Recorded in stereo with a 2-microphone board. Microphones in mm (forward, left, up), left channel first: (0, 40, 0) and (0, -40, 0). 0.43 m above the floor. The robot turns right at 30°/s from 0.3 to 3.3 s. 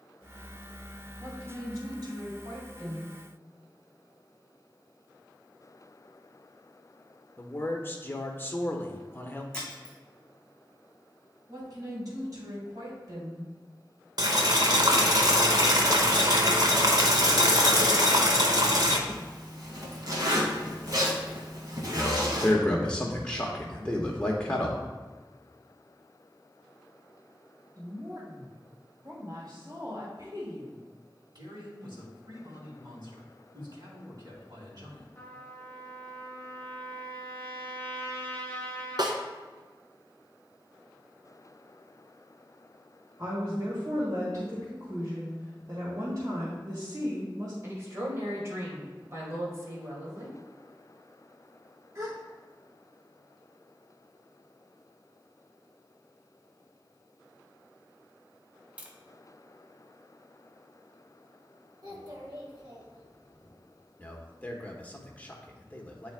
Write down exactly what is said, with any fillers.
What can I do to requite them? The words jarred sorely on Helgi. What can I do to requite them? Their grub is something shocking. They live like cattle. Morton, from my soul, I pity you. Garriott was a free-bodied monster whose cattle were kept by a giant. I was therefore led to the conclusion that at one time the sea must... An Extraordinary Dream by Lord C. Wellesley. No, their grub is something shocking. They live like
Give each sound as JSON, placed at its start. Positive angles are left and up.
{"t": 1.2, "sound": "a woman speaking", "azimuth_deg": -145, "distance_m": 2.0}
{"t": 7.4, "sound": "a man speaking", "side_deg": 25, "distance_m": 0.8}
{"t": 9.5, "sound": "breaking glass", "side_deg": 10, "distance_m": 2.0}
{"t": 11.5, "sound": "a woman speaking", "side_deg": -50, "distance_m": 2.5}
{"t": 14.2, "sound": "boiling", "side_deg": -55, "distance_m": 0.8}
{"t": 19.1, "sound": "a zipper", "side_deg": -50, "distance_m": 1.3}
{"t": 21.9, "sound": "a man speaking", "side_deg": 10, "distance_m": 0.7}
{"t": 27.8, "sound": "a woman speaking", "side_deg": -55, "distance_m": 1.7}
{"t": 31.4, "sound": "a man speaking", "side_deg": -65, "distance_m": 2.0}
{"t": 35.1, "sound": "a trumpet", "side_deg": 20, "distance_m": 1.7}
{"t": 39.0, "sound": "a snare drum", "side_deg": -60, "distance_m": 1.0}
{"t": 43.2, "sound": "a woman speaking", "side_deg": -45, "distance_m": 1.8}
{"t": 47.6, "sound": "a woman speaking", "side_deg": -35, "distance_m": 2.0}
{"t": 52.0, "sound": "a gasp", "side_deg": -45, "distance_m": 1.4}
{"t": 58.8, "sound": "tapping", "side_deg": -20, "distance_m": 0.9}
{"t": 61.8, "sound": "a child speaking", "side_deg": -60, "distance_m": 2.5}
{"t": 64.0, "sound": "a man speaking", "side_deg": 20, "distance_m": 0.8}